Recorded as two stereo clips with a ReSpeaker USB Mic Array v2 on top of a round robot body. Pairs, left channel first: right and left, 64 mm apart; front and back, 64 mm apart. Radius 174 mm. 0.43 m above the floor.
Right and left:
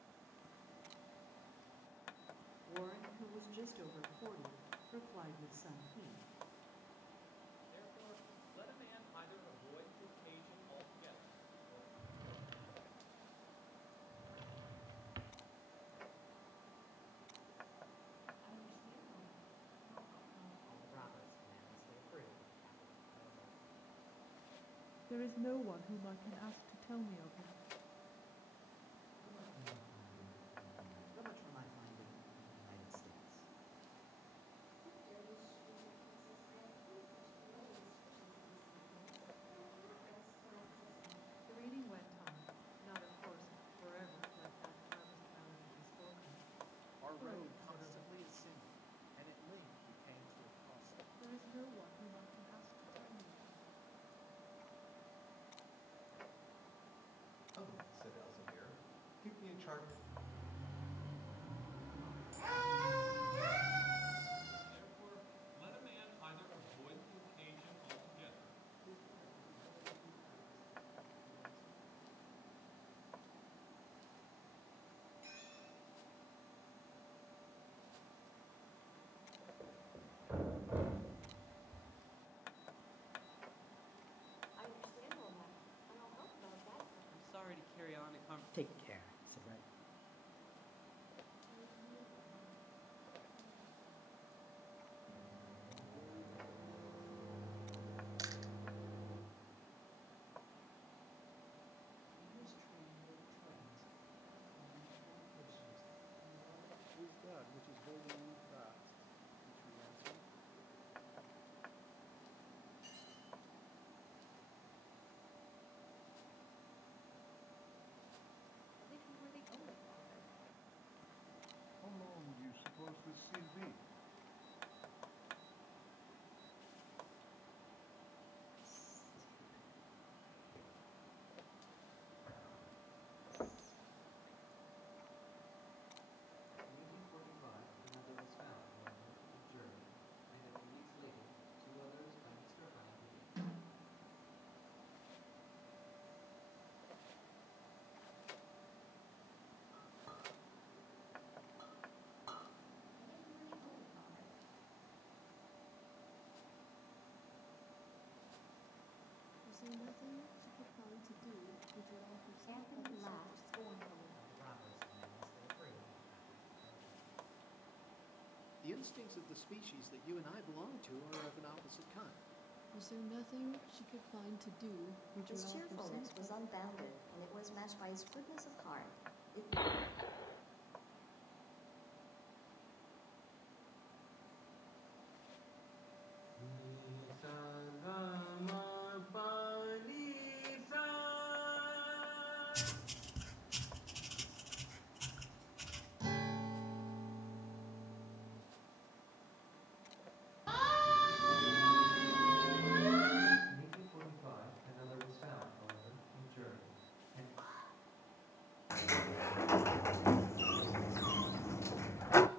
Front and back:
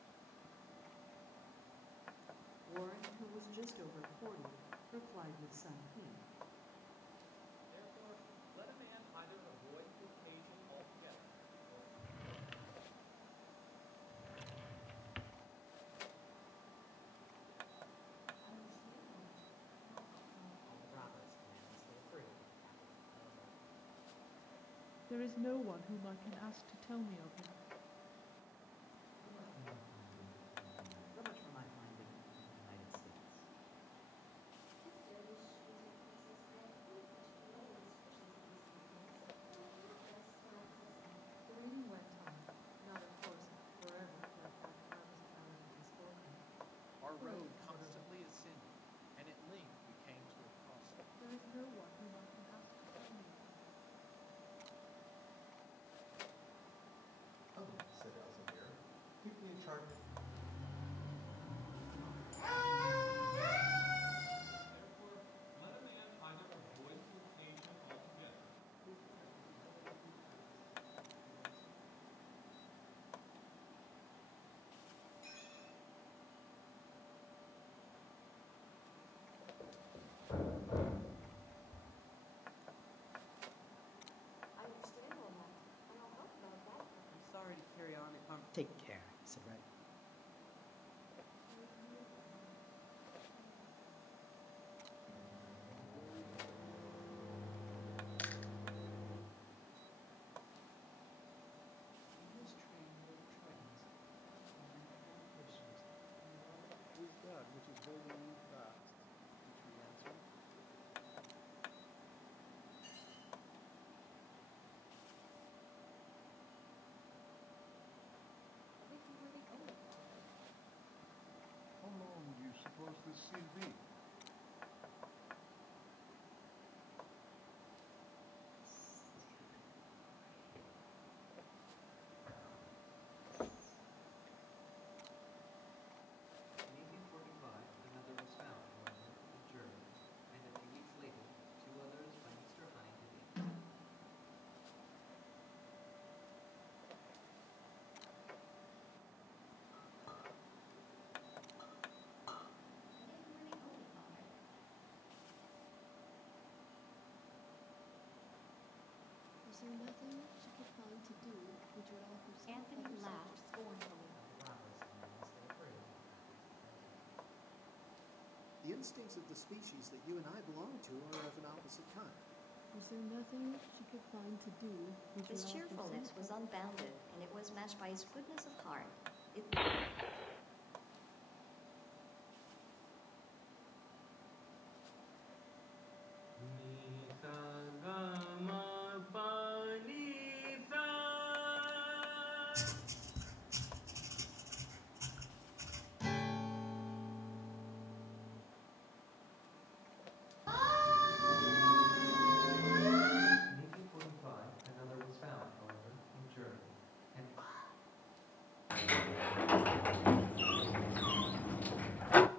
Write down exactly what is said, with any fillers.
Warren, who was just over forty, replied with some heat. Therefore, let a man either avoid the occasion altogether, or conceal it. All the Brahma's commandments stay free. There is no one whom I can ask to tell me of him. So much for my finding in the United States. The reading went on, not of course forever, like that harmless ballad of the Stork. Our road constantly ascended, and at length we came to a crossing. There is no one whom I can ask to tell me of him. Oh, said Elzevir, give me a chart. Therefore, let a man either avoid the occasion altogether. I understand all that, and I'll help about that. I'm sorry to carry on a conversation. Take care, said Ryder. There is no one whom I can ask to tell me of him. In his train were the Tritons, fat men and fishes. And what is that which is holding you fast? The tree answered. As if he were the only father. How long do you suppose this sea'll be? Stupid cradle. In eighteen forty-five, another was found, however, in Germany, and a few weeks later, two others by Mister Huntington Bean. As if he were the only father. Was there nothing she could find to do which would offer some Anthony laughed scornfully. All the Brahma's commandments they approve of the captain's proposal. The instincts of the species that you and I belong to are of an opposite kind. Was there nothing she could find to do which his would offer some... His cheerfulness was unbounded, and it was matched by his goodness of heart. It... Ni sa ga ma pa ni sa. In eighteen forty-five, another was found, however, in Germany, and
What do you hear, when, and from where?
2.7 s a woman speaking: 140° left, 1.7 m
7.7 s a man speaking: 140° right, 2.5 m
12.0 s a drawer: 95° left, 0.5 m
18.4 s a woman speaking: 25° left, 5.5 m
20.7 s a man speaking: 40° right, 3 m
25.1 s a woman speaking: 65° right, 0.9 m
29.2 s a man speaking: 35° left, 4.5 m
31.1 s a man speaking: 60° left, 2.5 m
34.8 s a woman speaking: 45° left, 8.5 m
41.5 s a woman speaking: 165° right, 1.9 m
47.0 s a man speaking: 110° left, 1.2 m
51.2 s a woman speaking: 60° left, 1.1 m
57.5 s a man speaking: 170° right, 4 m
59.9 s a siren: 35° left, 7 m; by 64.6 s 50° left, 9.5 m
64.7 s a man speaking: 20° left, 4.5 m
68.8 s a man speaking: 80° left, 8.5 m
75.2 s dishes clattering: 40° left, 8.5 m
79.6 s a thud: 30° left, 5 m
84.6 s a woman speaking: 30° right, 3 m
87.1 s a man speaking: straight ahead, 1.2 m
88.5 s a man speaking: 75° right, 1.0 m
91.5 s a woman speaking: 45° left, 6.5 m
95.1 s a microwave: 85° left, 3.5 m
98.2 s chewing: 65° left, 0.8 m
102.2 s a woman speaking: 85° left, 3.5 m
106.9 s a man speaking: 50° left, 0.9 m
112.8 s dishes clattering: 55° left, 5.5 m
118.8 s a woman speaking: 165° right, 1.6 m
121.8 s a man speaking: 125° right, 1.3 m
128.6 s whispering: 115° right, 3 m
133.4 s knocking: 65° right, 0.6 m
136.7 s a man speaking: 95° right, 4 m
143.4 s a snare drum: 75° left, 7.5 m
149.7 s a clink: 45° left, 3 m
152.9 s a woman speaking: 80° left, 5.5 m
159.4 s a woman speaking: 85° right, 1.3 m
162.5 s a woman speaking: 100° right, 2 m
164.2 s a man speaking: 170° left, 4 m
168.6 s a man speaking: 155° right, 1.1 m
171.1 s breaking glass: 35° left, 7.5 m
172.7 s a woman speaking: 170° left, 0.9 m
175.3 s a woman speaking: 100° right, 2 m
179.5 s a gunshot: 90° right, 0.9 m
186.4 s singing: 115° right, 2 m
192.5 s writing: 175° left, 1.8 m
196.0 s a guitar: 90° left, 0.9 m
200.5 s a siren: 170° right, 2 m; by 203.4 s 135° left, 2.5 m
203.5 s a man speaking: 90° left, 4.5 m
207.4 s an alarm: 55° left, 9 m
208.7 s a sliding door: 60° right, 0.6 m